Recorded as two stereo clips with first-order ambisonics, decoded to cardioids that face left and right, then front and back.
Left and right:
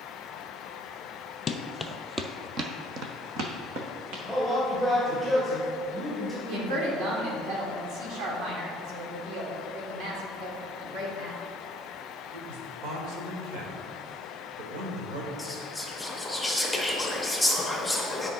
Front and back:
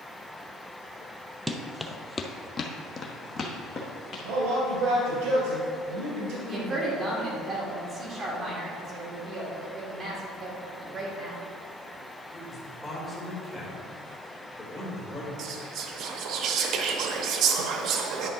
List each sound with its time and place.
1.5 s running footsteps: 105° left, 0.7 m; by 4.2 s 60° right, 2 m
4.2 s a man speaking: 170° right, 3 m
6.5 s a woman speaking: 110° right, 2.5 m
12.3 s a man speaking: 80° right, 2 m
15.4 s whispering: 175° left, 0.8 m